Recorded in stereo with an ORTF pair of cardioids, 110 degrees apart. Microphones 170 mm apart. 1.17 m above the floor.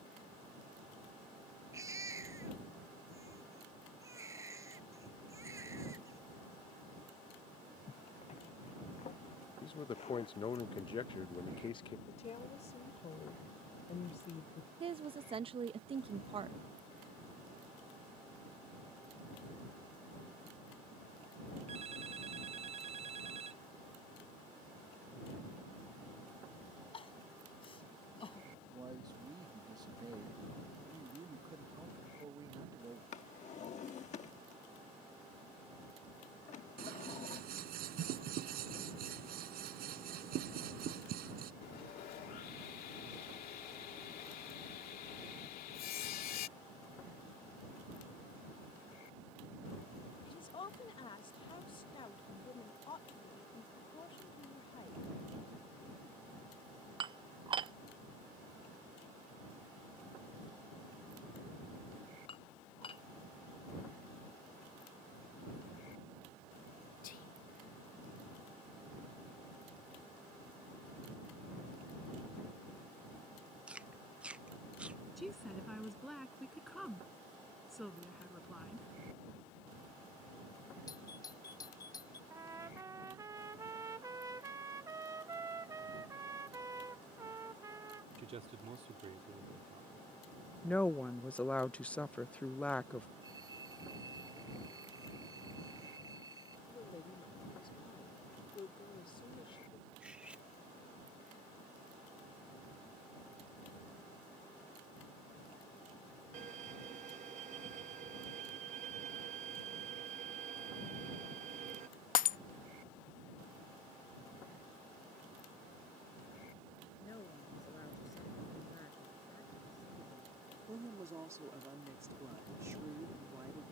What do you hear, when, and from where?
1.7 s a baby crying: 20° right
7.9 s a zipper: 40° left
9.6 s a man speaking: 30° left
12.1 s a woman speaking: 45° left
14.8 s a woman speaking: 35° right
21.7 s a phone ringing: 40° right
26.9 s crying: 35° left
28.4 s a man speaking: 25° right
33.1 s a drawer: 50° left
36.8 s scissors: 70° right
41.6 s sawing: 65° left
50.2 s a woman speaking: 35° left
57.0 s dishes clattering: 30° right
62.3 s dishes clattering: 35° left
67.0 s whispering: 60° left
73.7 s chewing: 5° right
75.2 s a woman speaking: straight ahead
80.9 s a doorbell: 25° left
82.3 s a trumpet: 20° right
88.2 s a man speaking: 40° right
90.6 s a woman speaking: 10° left
93.2 s a phone ringing: 25° right
96.7 s a woman speaking: 30° left
100.0 s cutlery clinking: 5° right
106.3 s a violin: 45° right
112.2 s breaking glass: 60° left
117.0 s a woman speaking: 20° left
120.7 s a woman speaking: 15° right